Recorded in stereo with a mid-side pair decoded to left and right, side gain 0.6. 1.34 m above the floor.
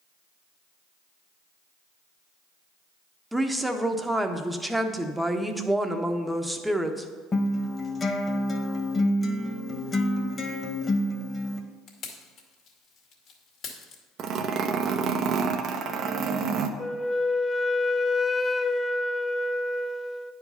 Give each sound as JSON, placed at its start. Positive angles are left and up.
{"t": 3.3, "sound": "a woman speaking", "azimuth_deg": -5, "distance_m": 1.0}
{"t": 7.3, "sound": "a guitar", "azimuth_deg": 25, "distance_m": 1.5}
{"t": 11.9, "sound": "a pop", "azimuth_deg": 55, "distance_m": 2.0}
{"t": 14.2, "sound": "a zipper", "azimuth_deg": -55, "distance_m": 0.9}
{"t": 16.8, "sound": "a flute", "azimuth_deg": 20, "distance_m": 0.6}